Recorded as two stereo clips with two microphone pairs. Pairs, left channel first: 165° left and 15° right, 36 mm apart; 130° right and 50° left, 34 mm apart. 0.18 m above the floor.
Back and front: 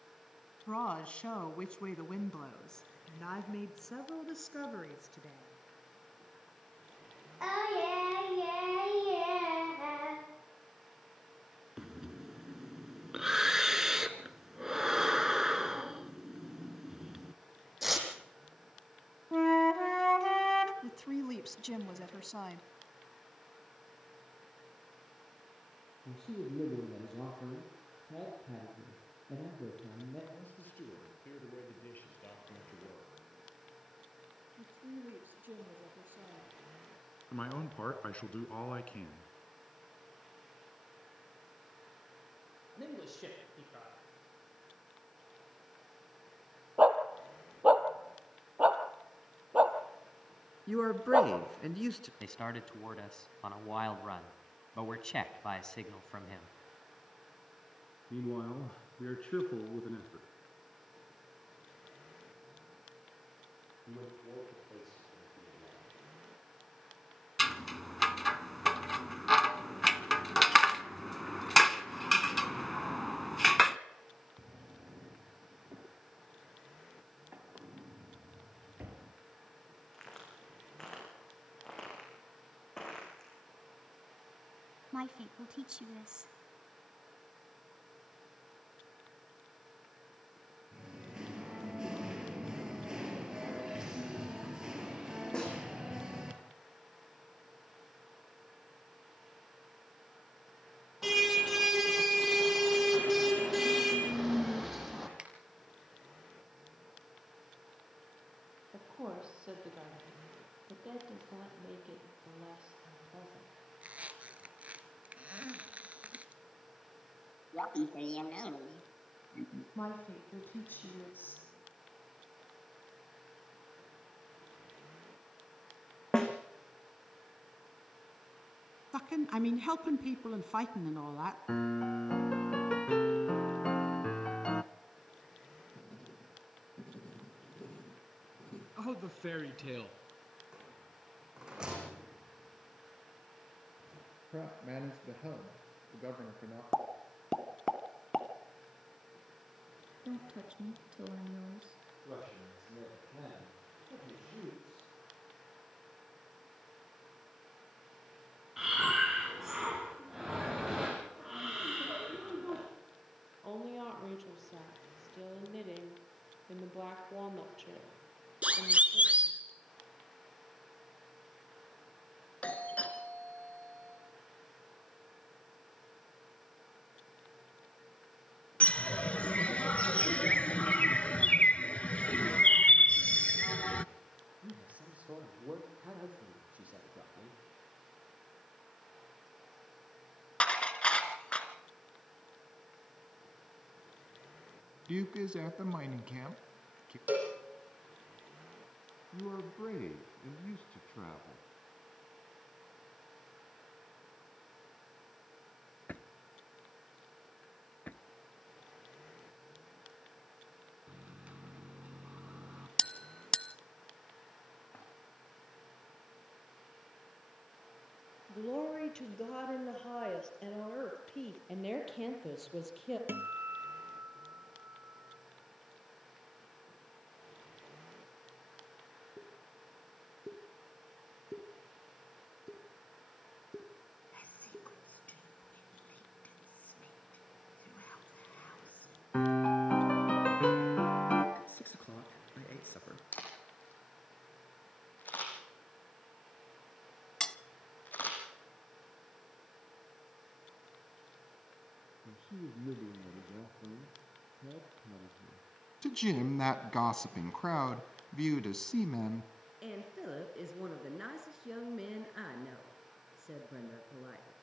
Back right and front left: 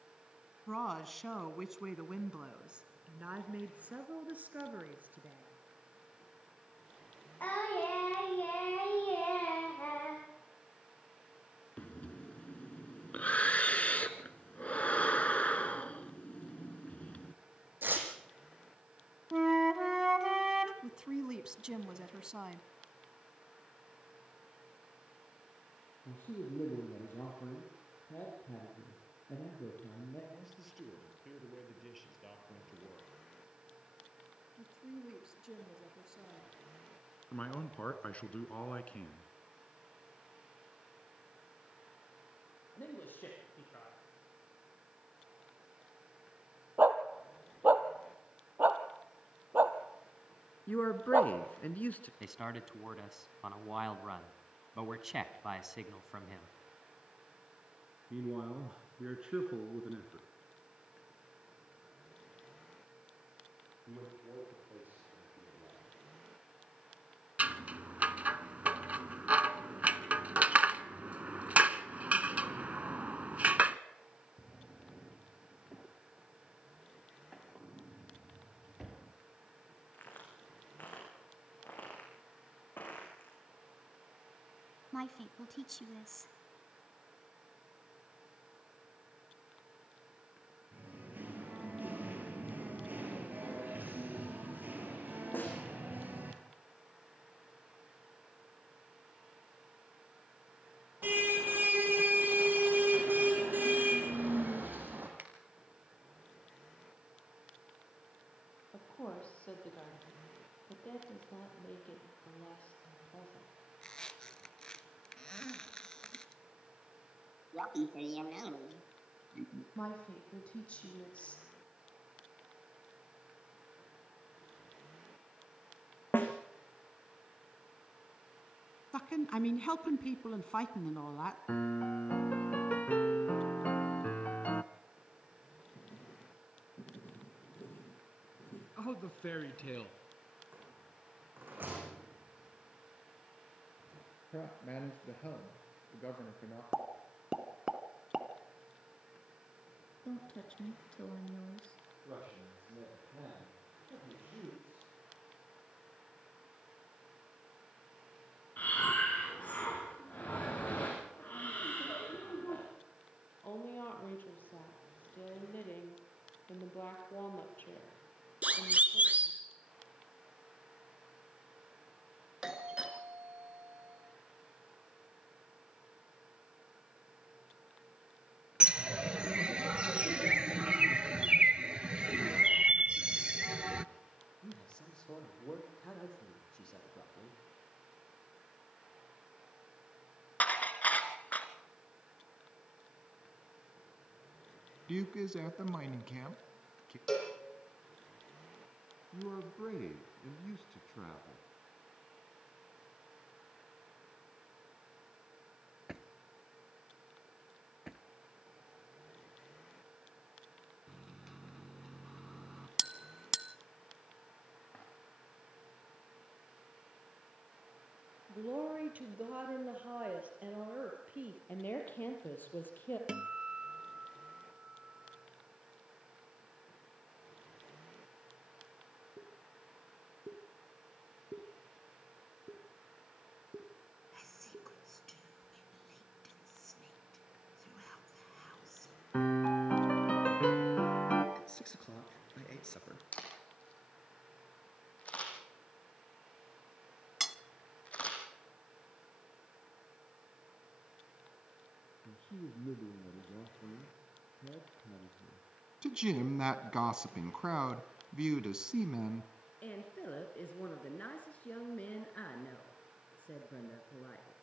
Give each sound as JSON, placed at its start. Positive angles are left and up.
{"t": 0.7, "sound": "a woman speaking", "azimuth_deg": 170, "distance_m": 1.7}
{"t": 7.4, "sound": "singing", "azimuth_deg": -95, "distance_m": 8.5}
{"t": 11.8, "sound": "breathing", "azimuth_deg": -95, "distance_m": 1.2}
{"t": 17.8, "sound": "tearing paper", "azimuth_deg": 65, "distance_m": 4.0}
{"t": 19.3, "sound": "a flute", "azimuth_deg": 95, "distance_m": 1.5}
{"t": 20.8, "sound": "a woman speaking", "azimuth_deg": 80, "distance_m": 1.1}
{"t": 26.1, "sound": "a man speaking", "azimuth_deg": -125, "distance_m": 6.0}
{"t": 30.3, "sound": "a man speaking", "azimuth_deg": 140, "distance_m": 4.5}
{"t": 34.6, "sound": "a woman speaking", "azimuth_deg": -15, "distance_m": 3.5}
{"t": 37.3, "sound": "a man speaking", "azimuth_deg": -160, "distance_m": 1.9}
{"t": 42.8, "sound": "a man speaking", "azimuth_deg": -110, "distance_m": 7.5}
{"t": 46.8, "sound": "a dog barking", "azimuth_deg": 35, "distance_m": 1.9}
{"t": 50.7, "sound": "a man speaking", "azimuth_deg": -115, "distance_m": 1.8}
{"t": 52.2, "sound": "a man speaking", "azimuth_deg": 115, "distance_m": 1.3}
{"t": 58.1, "sound": "a man speaking", "azimuth_deg": 110, "distance_m": 2.5}
{"t": 63.9, "sound": "a man speaking", "azimuth_deg": 75, "distance_m": 8.5}
{"t": 67.4, "sound": "scissors", "azimuth_deg": 75, "distance_m": 0.7}
{"t": 74.4, "sound": "a drawer", "azimuth_deg": -35, "distance_m": 2.5}
{"t": 79.9, "sound": "a crack", "azimuth_deg": -125, "distance_m": 8.0}
{"t": 84.9, "sound": "a woman speaking", "azimuth_deg": -50, "distance_m": 1.2}
{"t": 90.7, "sound": "singing", "azimuth_deg": 50, "distance_m": 4.0}
{"t": 95.3, "sound": "a snare drum", "azimuth_deg": -130, "distance_m": 8.5}
{"t": 101.0, "sound": "a car horn", "azimuth_deg": 65, "distance_m": 4.0}
{"t": 105.2, "sound": "a finger snap", "azimuth_deg": 40, "distance_m": 3.5}
{"t": 108.7, "sound": "a woman speaking", "azimuth_deg": -80, "distance_m": 7.0}
{"t": 113.8, "sound": "a squeak", "azimuth_deg": -60, "distance_m": 1.2}
{"t": 117.5, "sound": "laughter", "azimuth_deg": 130, "distance_m": 1.3}
{"t": 119.8, "sound": "a woman speaking", "azimuth_deg": -175, "distance_m": 6.5}
{"t": 126.1, "sound": "a snare drum", "azimuth_deg": -130, "distance_m": 3.5}
{"t": 128.9, "sound": "a woman speaking", "azimuth_deg": -85, "distance_m": 1.3}
{"t": 131.5, "sound": "a piano", "azimuth_deg": -145, "distance_m": 0.6}
{"t": 135.8, "sound": "writing", "azimuth_deg": -145, "distance_m": 3.0}
{"t": 138.8, "sound": "a man speaking", "azimuth_deg": -105, "distance_m": 1.5}
{"t": 140.5, "sound": "a rattle", "azimuth_deg": 50, "distance_m": 8.0}
{"t": 144.3, "sound": "a man speaking", "azimuth_deg": -85, "distance_m": 3.0}
{"t": 146.7, "sound": "a pop", "azimuth_deg": 100, "distance_m": 1.3}
{"t": 150.1, "sound": "a woman speaking", "azimuth_deg": -75, "distance_m": 2.5}
{"t": 152.1, "sound": "a man speaking", "azimuth_deg": 55, "distance_m": 10.0}
{"t": 158.6, "sound": "breathing", "azimuth_deg": -100, "distance_m": 8.0}
{"t": 163.4, "sound": "a woman speaking", "azimuth_deg": -110, "distance_m": 5.5}
{"t": 168.4, "sound": "a siren", "azimuth_deg": 25, "distance_m": 2.5}
{"t": 172.4, "sound": "a doorbell", "azimuth_deg": 120, "distance_m": 3.0}
{"t": 178.6, "sound": "a bird", "azimuth_deg": 110, "distance_m": 0.5}
{"t": 184.4, "sound": "a man speaking", "azimuth_deg": -65, "distance_m": 7.0}
{"t": 190.4, "sound": "dishes clattering", "azimuth_deg": -150, "distance_m": 1.8}
{"t": 194.9, "sound": "a man speaking", "azimuth_deg": 0, "distance_m": 1.4}
{"t": 197.1, "sound": "a cowbell", "azimuth_deg": -55, "distance_m": 8.0}
{"t": 199.1, "sound": "a man speaking", "azimuth_deg": 155, "distance_m": 1.6}
{"t": 205.9, "sound": "a drawer", "azimuth_deg": 130, "distance_m": 0.8}
{"t": 210.9, "sound": "a microwave", "azimuth_deg": -25, "distance_m": 1.5}
{"t": 212.8, "sound": "a bell", "azimuth_deg": 115, "distance_m": 0.6}
{"t": 214.7, "sound": "a splash", "azimuth_deg": 180, "distance_m": 8.5}
{"t": 218.3, "sound": "a woman speaking", "azimuth_deg": 90, "distance_m": 4.5}
{"t": 221.5, "sound": "a woman speaking", "azimuth_deg": -110, "distance_m": 4.5}
{"t": 223.1, "sound": "a guitar", "azimuth_deg": -10, "distance_m": 0.7}
{"t": 229.2, "sound": "a pop", "azimuth_deg": 60, "distance_m": 3.5}
{"t": 234.1, "sound": "whispering", "azimuth_deg": 155, "distance_m": 1.6}
{"t": 239.1, "sound": "a piano", "azimuth_deg": -155, "distance_m": 2.5}
{"t": 241.3, "sound": "a man speaking", "azimuth_deg": 170, "distance_m": 3.5}
{"t": 243.1, "sound": "a camera shutter", "azimuth_deg": -175, "distance_m": 5.5}
{"t": 247.2, "sound": "cutlery clinking", "azimuth_deg": 125, "distance_m": 0.6}
{"t": 252.1, "sound": "a man speaking", "azimuth_deg": -85, "distance_m": 2.0}
{"t": 255.8, "sound": "a man speaking", "azimuth_deg": 95, "distance_m": 1.1}
{"t": 259.6, "sound": "a woman speaking", "azimuth_deg": -95, "distance_m": 3.0}